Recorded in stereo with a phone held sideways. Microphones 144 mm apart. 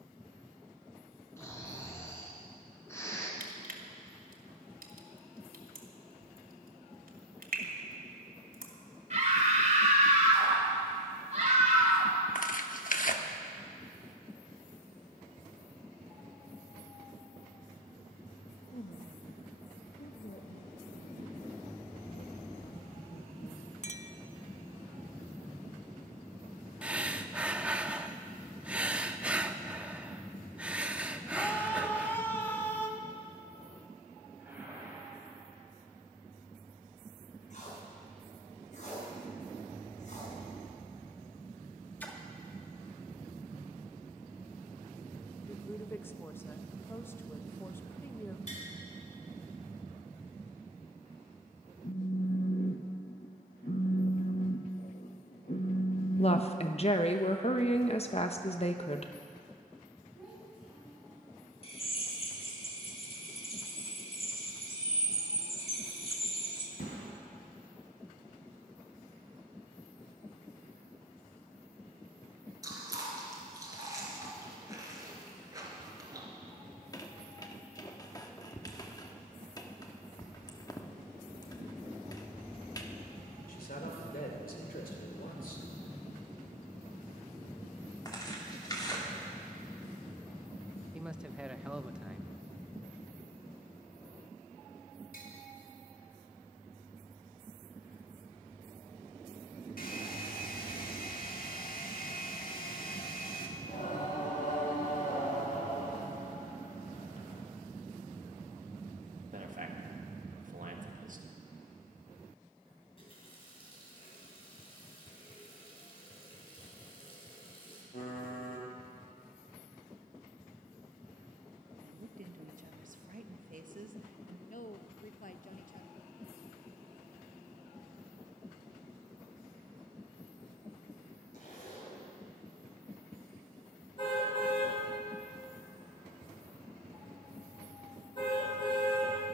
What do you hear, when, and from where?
1.4 s snoring: 15° left (ahead or behind), 3 m
3.4 s crushing: 70° right (ahead or behind), 1.8 m
9.1 s a scream: 50° right (ahead or behind), 3 m
12.3 s tearing paper: 60° left (ahead or behind), 0.9 m
18.7 s a woman speaking: 70° left (ahead or behind), 0.9 m
23.8 s a clink: 50° left (ahead or behind), 0.6 m
26.8 s breathing: 10° right (ahead or behind), 0.6 m
31.3 s a scream: 15° left (ahead or behind), 1.6 m
34.4 s a whoosh: 15° right (ahead or behind), 3.5 m
37.5 s tape being pulled: 55° left (ahead or behind), 5.5 m
42.0 s a splash: 10° left (ahead or behind), 1.6 m
45.5 s a woman speaking: 15° left (ahead or behind), 0.8 m
48.5 s tapping: 50° left (ahead or behind), 3.5 m
51.8 s a phone buzzing: 55° left (ahead or behind), 1.1 m
56.2 s a woman speaking: 45° left (ahead or behind), 0.8 m
60.1 s a child speaking: 5° right (ahead or behind), 6.5 m
61.6 s a drill: 40° left (ahead or behind), 1.8 m
66.8 s a thud: 80° left, 3.5 m
72.6 s chewing: 25° right (ahead or behind), 3 m
76.7 s a squeak: 25° left (ahead or behind), 1.0 m
83.5 s a man speaking: 70° left (ahead or behind), 2.5 m
88.0 s tearing paper: 25° left (ahead or behind), 2.5 m
90.9 s a man speaking: 5° right (ahead or behind), 0.5 m
95.1 s tapping: 80° left, 3 m
99.8 s a hair dryer: 75° left (ahead or behind), 1.6 m
103.6 s singing: 60° left (ahead or behind), 3 m
109.3 s a man speaking: 60° right (ahead or behind), 1.6 m
112.8 s a running tap: 35° left (ahead or behind), 4 m
117.9 s typing on a keyboard: 70° left (ahead or behind), 3.5 m
121.8 s a woman speaking: 60° right (ahead or behind), 0.9 m
124.5 s a woman speaking: 60° left (ahead or behind), 0.5 m
131.3 s a zipper: 55° left (ahead or behind), 3 m
134.0 s a car horn: 35° left (ahead or behind), 5.5 m